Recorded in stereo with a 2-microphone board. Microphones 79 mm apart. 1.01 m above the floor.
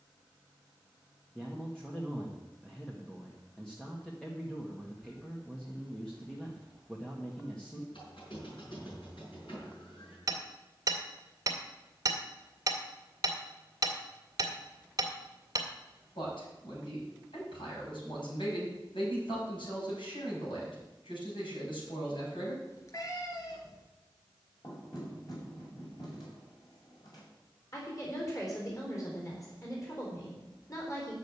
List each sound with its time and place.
1.4 s a man speaking: 10° left (ahead or behind), 1.6 m
7.9 s a squeak: 85° left, 5.5 m
10.3 s hammering: 45° right (ahead or behind), 1.9 m
16.1 s a man speaking: 85° left, 5.5 m
22.7 s a cat meowing: 40° left (ahead or behind), 2.5 m
24.6 s knocking: 55° left (ahead or behind), 5.5 m
27.7 s a woman speaking: 45° left (ahead or behind), 4 m